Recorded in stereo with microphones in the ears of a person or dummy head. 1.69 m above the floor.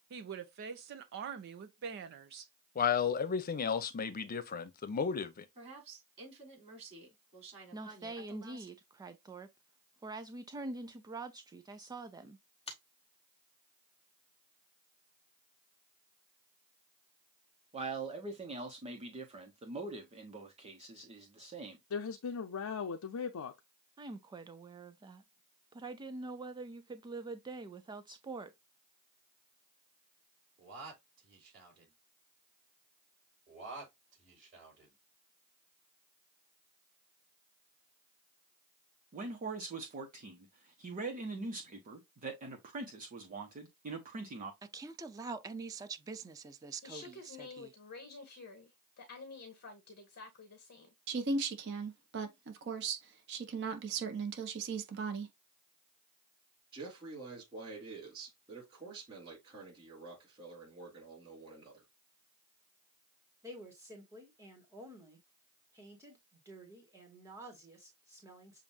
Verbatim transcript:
He would have faced an army with banners. While everything else may be different, the motive... Perhaps infinite mercy will shine upon you. Not they, indeed, last... cried Thorpe, for as we turned into Broad Street I saw them. While everything else may be different, the motive in both cases is the same. There has been a row at the Rehbock. I am quite aware of that, but I didn't know whether you could live a day without sport. What? He shouted. What? He shouted. When Horace was fourteen, he read in a newspaper that an apprentice was wanted in a printing office. I can't allow any such business as this, Cody, said he. He shook his mane with rage and fury. The enemy in front did exactly the same. She thinks she can, but, of course, she cannot be certain until she sees the body. Jeff realized why it is that of course men like Carnegie or Rockefeller and Morgan all know one another. They were simply and only painted, dirty, and nauseous smelling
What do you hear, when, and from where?
0.1 s a woman speaking: 55° right (ahead or behind), 0.7 m
2.8 s a man speaking: 40° left (ahead or behind), 0.7 m
5.5 s a woman speaking: 35° right (ahead or behind), 4 m
7.7 s a woman speaking: 20° right (ahead or behind), 0.6 m
12.7 s a finger snap: 25° left (ahead or behind), 0.9 m
17.7 s a man speaking: 30° right (ahead or behind), 1.2 m
21.9 s a woman speaking: 75° left (ahead or behind), 0.6 m
24.0 s a woman speaking: 25° right (ahead or behind), 0.6 m
30.6 s a man speaking: 55° right (ahead or behind), 4 m
33.5 s a man speaking: 45° right (ahead or behind), 5 m
39.1 s a man speaking: 45° right (ahead or behind), 1.1 m
44.6 s a woman speaking: 20° right (ahead or behind), 0.6 m
46.8 s a woman speaking: 50° left (ahead or behind), 1.2 m
51.1 s a woman speaking: 60° right (ahead or behind), 1.3 m
56.7 s a man speaking: 30° right (ahead or behind), 4.5 m
63.4 s a woman speaking: 15° right (ahead or behind), 1.6 m